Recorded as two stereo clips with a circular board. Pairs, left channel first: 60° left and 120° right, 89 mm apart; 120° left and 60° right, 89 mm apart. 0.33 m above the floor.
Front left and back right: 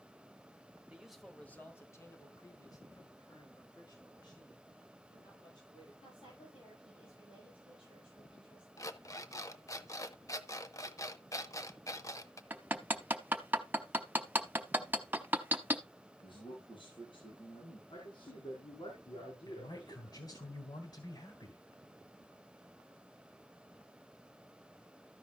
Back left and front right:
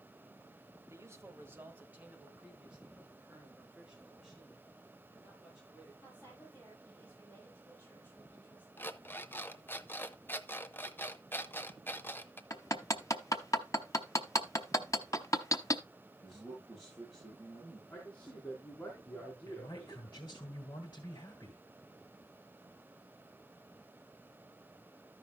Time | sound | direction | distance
0.9 | a man speaking | 65° right | 1.2 m
6.0 | a woman speaking | 50° left | 7.5 m
8.8 | an alarm clock | 70° left | 0.6 m
12.5 | hammering | 170° left | 0.8 m
16.2 | a man speaking | 30° left | 7 m
17.9 | a man speaking | 50° left | 4 m
19.4 | a man speaking | 75° left | 2.5 m